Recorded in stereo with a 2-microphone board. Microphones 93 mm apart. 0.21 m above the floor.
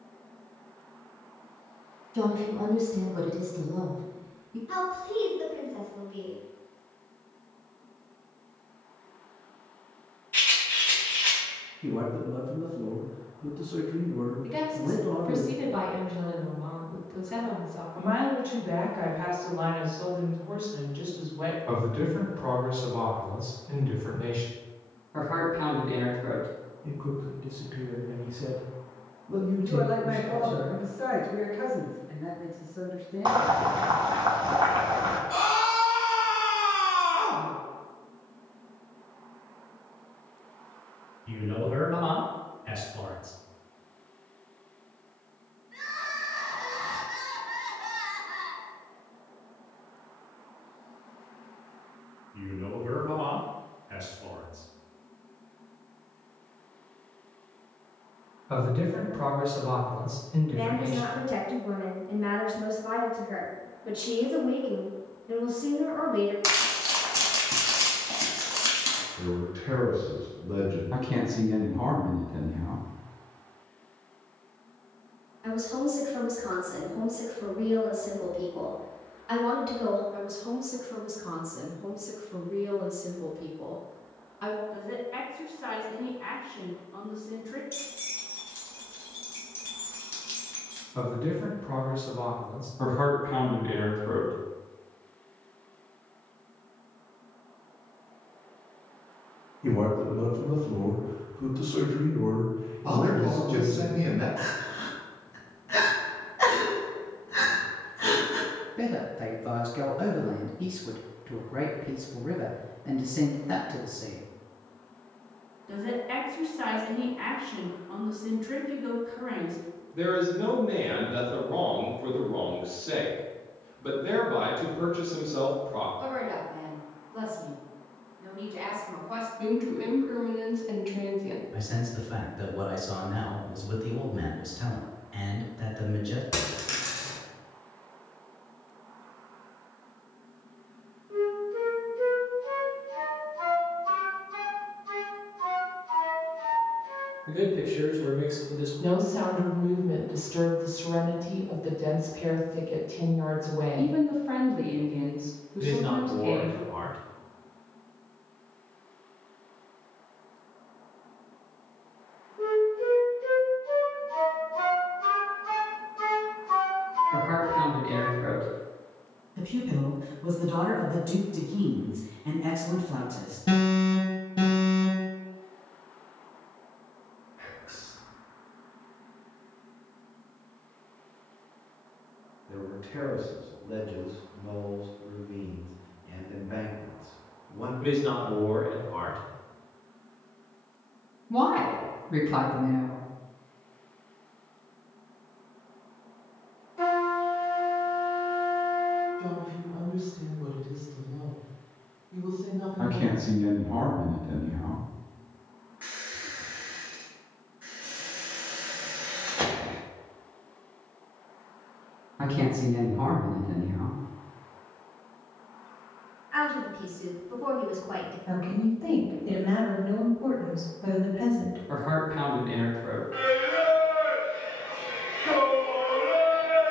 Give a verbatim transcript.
Don't you understand what it is to love? You How pleased the princess will be. He wiped the blood from the floor with the citrine water The and guests went on with preceded by Angelina ma- A utosema-sama. mile or two back, I passed a line of sullen horsemen just as wet. Of the different progress of opulence in different nations. Her heart pounded in her throat. It quickly disappeared, and he said, "Will you You are take like the my father, and responsibility?" besides, we are cousins, and that makes us understand each other. Ah! You know her, Mamma? asked Florence. You know her, Mamma? asked Florence. Of the different progress of opulence in different Man has nations. not protected woman in matters most vital to her, but she is awaking and will sooner or later. There were terraces, legends. I can't see any harm in it anyhow. I was homesick for Wisconsin, homesick for real and simple people. I wanted to go. I was homesick for Wisconsin, homesick for real and simple people. I wa- Does it exercise any action on the centric? Of the different progress of opulence. Her heart pounded in her throat. He wiped the blood from the floor with the citrine water. Father Paul just sent me a me- Better, they advised, go overland, eastward, to a great peaceful river, and descend that to the sea. Does it exercise any action on the centrifugal currents? There is no man doth a wrong for the wrong's sake, but thereby to purchase himself profit. Hurry up, man. Bless me. No need to ask more questions. Into impermanence and transient. I sensed the fact that what I saw now was what the old man was telling, and that the majestic. The good pictures were mixed with this. No sound of movement disturbed the serenity of the dense pear thicket ten yards away. Even the friendly Indians, who it sometimes is not war came. He remarked. Her heart pounded in her throat. The pupil was the daughter of the Duc de Guines, an excellent flautist. X. There were terraces, ledges, knolls, ravines, and embankments. One it is not war and art. Why? Replied the minnow. Don't you understand what it is to love? You will say nothing I more. Can't see any harm in it anyhow. I can't see any harm in it anyhow. Out of the pea soup before he was quite dead. How can you think, in a matter of no importance, whether the peasant. Her heart pounded in her throat.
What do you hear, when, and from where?
2.1 s a woman speaking: 20° right (ahead or behind), 1.0 m
4.7 s a woman speaking: 55° left (ahead or behind), 2.0 m
10.3 s a rattle: 25° left (ahead or behind), 1.6 m
11.8 s a man speaking: 20° left (ahead or behind), 1.3 m
14.4 s a woman speaking: 10° left (ahead or behind), 1.8 m
17.9 s a woman speaking: 20° right (ahead or behind), 1.1 m
21.6 s a man speaking: 20° left (ahead or behind), 1.6 m
25.1 s a man speaking: 35° left (ahead or behind), 1.4 m
26.8 s a man speaking: 30° right (ahead or behind), 1.2 m
29.6 s a man speaking: 35° left (ahead or behind), 1.8 m
33.2 s boiling: 60° right (ahead or behind), 0.6 m
35.3 s a scream: 35° left (ahead or behind), 1.9 m
41.3 s a man speaking: 10° left (ahead or behind), 1.9 m
45.7 s crying: 5° left (ahead or behind), 2.0 m
52.3 s a man speaking: 20° right (ahead or behind), 1.4 m
58.5 s a man speaking: 10° left (ahead or behind), 1.7 m
60.5 s a woman speaking: 55° left (ahead or behind), 1.9 m
66.4 s crumpling: 30° right (ahead or behind), 1.0 m
69.2 s a man speaking: 40° right (ahead or behind), 1.4 m
70.9 s a man speaking: centre (ahead or behind), 1.1 m
75.4 s a woman speaking: 10° right (ahead or behind), 1.5 m
80.1 s a woman speaking: 35° left (ahead or behind), 1.5 m
84.7 s a woman speaking: 50° left (ahead or behind), 1.9 m
87.7 s keys jangling: 30° left (ahead or behind), 1.2 m
90.9 s a man speaking: 20° left (ahead or behind), 1.5 m
92.8 s a man speaking: 30° left (ahead or behind), 1.1 m
99.6 s a man speaking: 45° left (ahead or behind), 1.5 m
102.8 s a man speaking: 20° right (ahead or behind), 1.4 m
104.4 s crying: 30° left (ahead or behind), 0.9 m
108.8 s a man speaking: 20° left (ahead or behind), 1.3 m
115.7 s a woman speaking: 5° right (ahead or behind), 1.4 m
119.9 s a man speaking: 5° right (ahead or behind), 1.3 m
126.0 s a woman speaking: 20° right (ahead or behind), 1.3 m
129.4 s a woman speaking: centre (ahead or behind), 1.0 m
131.5 s a man speaking: 5° left (ahead or behind), 1.8 m
136.3 s a dropped coin: 40° left (ahead or behind), 0.8 m
141.1 s a flute: 55° right (ahead or behind), 0.8 m
147.3 s a man speaking: 25° right (ahead or behind), 1.2 m
148.8 s a woman speaking: 30° left (ahead or behind), 1.2 m
153.8 s a woman speaking: 20° left (ahead or behind), 1.1 m
155.6 s a man speaking: 15° right (ahead or behind), 1.0 m
162.4 s a flute: 65° left (ahead or behind), 1.9 m
167.1 s a man speaking: 10° right (ahead or behind), 1.8 m
169.4 s a man speaking: 25° right (ahead or behind), 1.1 m
173.5 s an alarm: 65° left (ahead or behind), 1.7 m
177.4 s whispering: 25° left (ahead or behind), 1.1 m
182.5 s a man speaking: 30° left (ahead or behind), 1.3 m
187.8 s a man speaking: 5° left (ahead or behind), 1.3 m
191.3 s a woman speaking: 20° left (ahead or behind), 1.9 m
196.8 s a trumpet: 30° left (ahead or behind), 0.9 m
199.2 s a woman speaking: 45° left (ahead or behind), 1.4 m
202.8 s a man speaking: 20° right (ahead or behind), 1.5 m
205.8 s a squeak: 20° right (ahead or behind), 0.6 m
212.2 s a man speaking: 20° right (ahead or behind), 1.5 m
216.3 s a woman speaking: 20° left (ahead or behind), 1.1 m
218.3 s a woman speaking: 40° left (ahead or behind), 1.5 m
221.7 s a man speaking: 5° left (ahead or behind), 1.3 m
223.1 s singing: 25° left (ahead or behind), 0.8 m